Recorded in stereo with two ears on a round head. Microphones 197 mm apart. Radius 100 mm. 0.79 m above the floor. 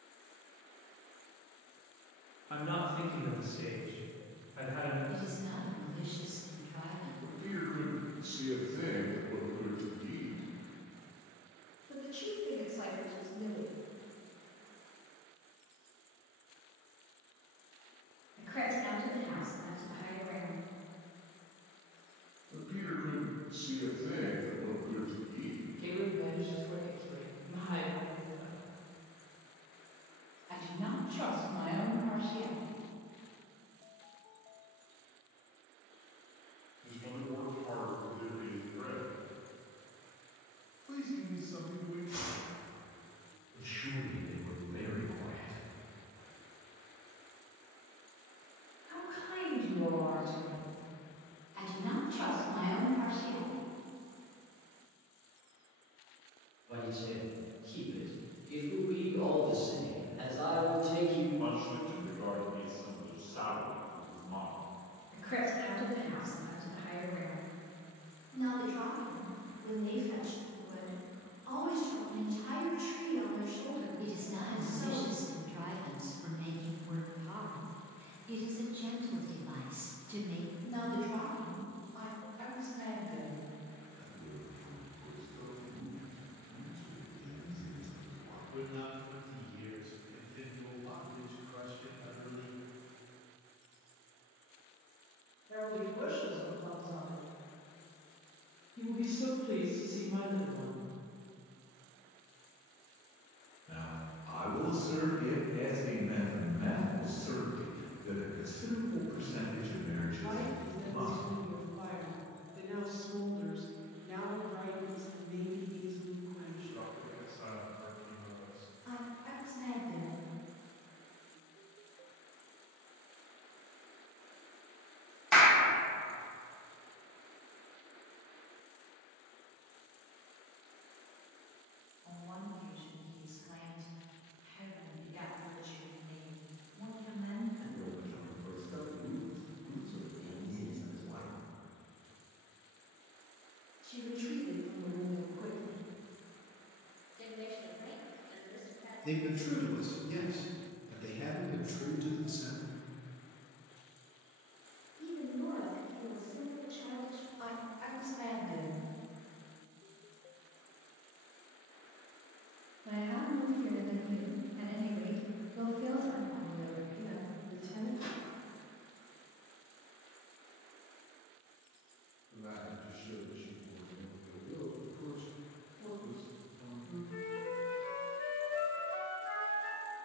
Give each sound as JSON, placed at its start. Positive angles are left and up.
{"t": 2.5, "sound": "a man speaking", "side_deg": 30, "distance_m": 0.6}
{"t": 5.1, "sound": "a woman speaking", "side_deg": -25, "distance_m": 0.9}
{"t": 7.2, "sound": "a man speaking", "side_deg": -15, "distance_m": 0.5}
{"t": 11.9, "sound": "a woman speaking", "side_deg": 35, "distance_m": 0.7}
{"t": 18.4, "sound": "a woman speaking", "side_deg": 10, "distance_m": 1.2}
{"t": 22.5, "sound": "a man speaking", "side_deg": -25, "distance_m": 1.0}
{"t": 25.8, "sound": "a woman speaking", "side_deg": 45, "distance_m": 1.3}
{"t": 30.5, "sound": "a woman speaking", "side_deg": 25, "distance_m": 1.1}
{"t": 36.8, "sound": "a man speaking", "side_deg": 20, "distance_m": 1.1}
{"t": 42.1, "sound": "a whoosh", "side_deg": 55, "distance_m": 1.5}
{"t": 43.5, "sound": "a man speaking", "side_deg": 15, "distance_m": 1.2}
{"t": 48.9, "sound": "a woman speaking", "side_deg": 60, "distance_m": 1.9}
{"t": 51.6, "sound": "a woman speaking", "side_deg": 55, "distance_m": 1.2}
{"t": 56.7, "sound": "a man speaking", "side_deg": 35, "distance_m": 1.8}
{"t": 61.4, "sound": "a man speaking", "side_deg": 45, "distance_m": 1.4}
{"t": 65.1, "sound": "a woman speaking", "side_deg": 45, "distance_m": 0.9}
{"t": 68.3, "sound": "a woman speaking", "side_deg": 65, "distance_m": 1.6}
{"t": 74.0, "sound": "a woman speaking", "side_deg": -10, "distance_m": 0.5}
{"t": 80.6, "sound": "a woman speaking", "side_deg": 25, "distance_m": 1.0}
{"t": 81.9, "sound": "a woman speaking", "side_deg": 30, "distance_m": 1.6}
{"t": 84.0, "sound": "a man speaking", "side_deg": 25, "distance_m": 1.8}
{"t": 88.5, "sound": "a man speaking", "side_deg": 45, "distance_m": 1.4}
{"t": 95.5, "sound": "a woman speaking", "side_deg": 55, "distance_m": 1.2}
{"t": 98.8, "sound": "a woman speaking", "side_deg": 30, "distance_m": 0.6}
{"t": 103.7, "sound": "a man speaking", "side_deg": 30, "distance_m": 0.8}
{"t": 110.2, "sound": "a woman speaking", "side_deg": 0, "distance_m": 0.7}
{"t": 116.6, "sound": "a man speaking", "side_deg": 25, "distance_m": 1.8}
{"t": 118.8, "sound": "a woman speaking", "side_deg": 5, "distance_m": 1.0}
{"t": 125.3, "sound": "a clap", "side_deg": 5, "distance_m": 0.6}
{"t": 132.0, "sound": "a woman speaking", "side_deg": 60, "distance_m": 1.6}
{"t": 137.6, "sound": "a man speaking", "side_deg": 40, "distance_m": 1.4}
{"t": 143.8, "sound": "a woman speaking", "side_deg": 20, "distance_m": 1.7}
{"t": 147.2, "sound": "a woman speaking", "side_deg": 25, "distance_m": 0.8}
{"t": 149.0, "sound": "a man speaking", "side_deg": 40, "distance_m": 0.6}
{"t": 155.0, "sound": "a woman speaking", "side_deg": 50, "distance_m": 1.4}
{"t": 157.4, "sound": "a woman speaking", "side_deg": 30, "distance_m": 1.4}
{"t": 162.8, "sound": "a woman speaking", "side_deg": -25, "distance_m": 0.5}
{"t": 166.3, "sound": "a woman speaking", "side_deg": 50, "distance_m": 1.3}
{"t": 168.0, "sound": "a pop", "side_deg": 65, "distance_m": 2.0}
{"t": 172.3, "sound": "a man speaking", "side_deg": 10, "distance_m": 1.3}
{"t": 177.1, "sound": "a flute", "side_deg": 75, "distance_m": 0.5}